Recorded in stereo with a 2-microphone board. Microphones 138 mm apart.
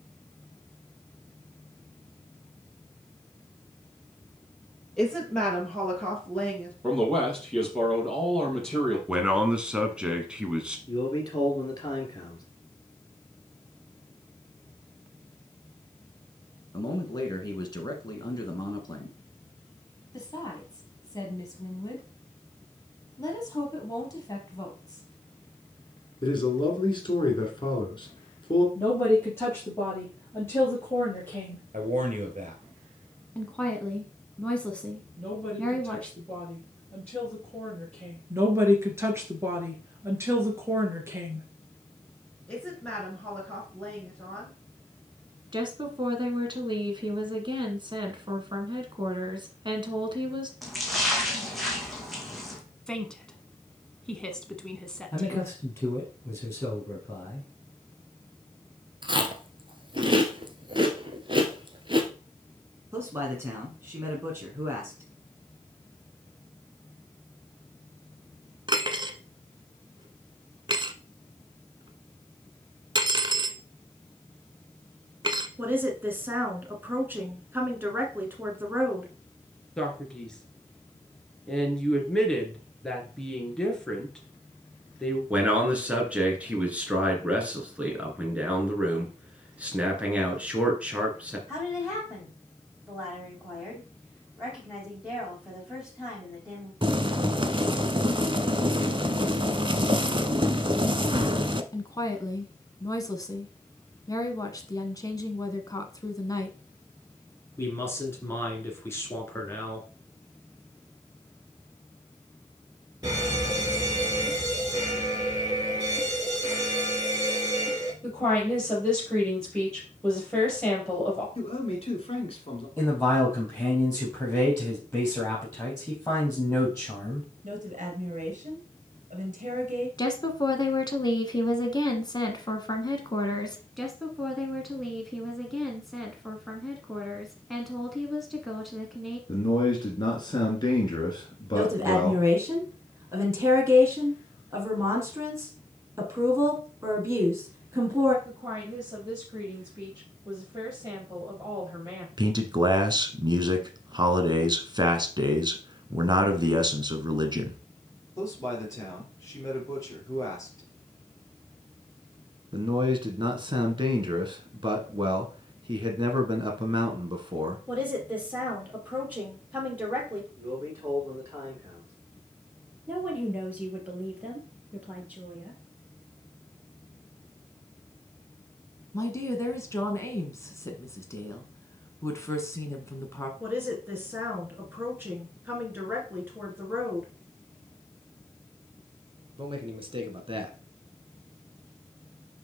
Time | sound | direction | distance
5.0 | a woman speaking | 5° left (ahead or behind) | 4.5 m
6.8 | a man speaking | 5° left (ahead or behind) | 3.5 m
9.1 | a man speaking | 5° right (ahead or behind) | 1.1 m
10.9 | a man speaking | 25° left (ahead or behind) | 2 m
16.7 | a man speaking | 30° left (ahead or behind) | 1.5 m
20.1 | a woman speaking | 25° left (ahead or behind) | 3 m
26.2 | a man speaking | 35° left (ahead or behind) | 2.5 m
28.8 | a woman speaking | 15° left (ahead or behind) | 3.5 m
31.7 | a man speaking | 60° right (ahead or behind) | 2 m
33.4 | a woman speaking | 10° left (ahead or behind) | 1.0 m
35.2 | a woman speaking | 10° left (ahead or behind) | 4 m
38.3 | a woman speaking | 20° right (ahead or behind) | 2 m
42.5 | a woman speaking | 5° left (ahead or behind) | 6 m
45.5 | a woman speaking | 35° right (ahead or behind) | 1.6 m
50.6 | a splash | centre (ahead or behind) | 2.5 m
52.9 | a woman speaking | 5° left (ahead or behind) | 1.1 m
55.1 | a man speaking | 15° left (ahead or behind) | 3.5 m
59.0 | chewing | 35° right (ahead or behind) | 1.1 m
62.9 | a man speaking | 20° right (ahead or behind) | 1.5 m
68.7 | cutlery clinking | 35° right (ahead or behind) | 0.7 m
75.6 | a woman speaking | 15° right (ahead or behind) | 1.6 m
79.8 | a man speaking | 5° left (ahead or behind) | 2.5 m
85.3 | a man speaking | 10° right (ahead or behind) | 2 m
91.5 | a woman speaking | 5° right (ahead or behind) | 6 m
96.8 | boiling | 35° right (ahead or behind) | 0.6 m
101.7 | a woman speaking | 25° left (ahead or behind) | 1.2 m
107.6 | a man speaking | 20° left (ahead or behind) | 2.5 m
113.0 | an alarm | 25° right (ahead or behind) | 4.5 m
118.0 | a woman speaking | 5° left (ahead or behind) | 4.5 m
121.3 | a man speaking | 40° left (ahead or behind) | 1.8 m
122.8 | a man speaking | 10° left (ahead or behind) | 4 m
127.4 | a woman speaking | 60° right (ahead or behind) | 2 m
130.0 | a woman speaking | 30° left (ahead or behind) | 1.3 m
133.8 | a woman speaking | centre (ahead or behind) | 1.1 m
139.3 | a man speaking | 30° left (ahead or behind) | 1.6 m
141.5 | a woman speaking | 20° right (ahead or behind) | 4.5 m
148.2 | a woman speaking | 20° right (ahead or behind) | 4 m
152.2 | a man speaking | 30° right (ahead or behind) | 1.2 m
158.2 | a man speaking | 20° left (ahead or behind) | 3.5 m
162.5 | a man speaking | 35° right (ahead or behind) | 1.4 m
167.7 | a woman speaking | 10° right (ahead or behind) | 4 m
170.4 | a man speaking | 15° right (ahead or behind) | 5.5 m
172.9 | a woman speaking | 10° right (ahead or behind) | 3 m
178.9 | a woman speaking | 20° left (ahead or behind) | 1.5 m
183.4 | a woman speaking | 15° right (ahead or behind) | 2.5 m
189.4 | a man speaking | 40° right (ahead or behind) | 1.5 m